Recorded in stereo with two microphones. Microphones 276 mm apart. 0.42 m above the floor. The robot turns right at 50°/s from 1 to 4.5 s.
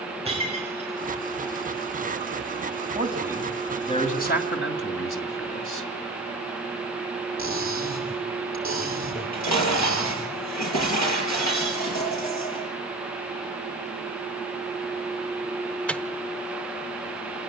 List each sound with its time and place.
0.2 s breaking glass: 20° right (ahead or behind), 6 m
3.0 s a man speaking: 30° right, 3 m; by 5.9 s 50° left, 3 m
7.4 s cutlery clinking: 30° right (ahead or behind), 8.5 m
9.2 s dishes clattering: 75° left (ahead or behind), 6.5 m
15.9 s a microwave: 5° left (ahead or behind), 0.7 m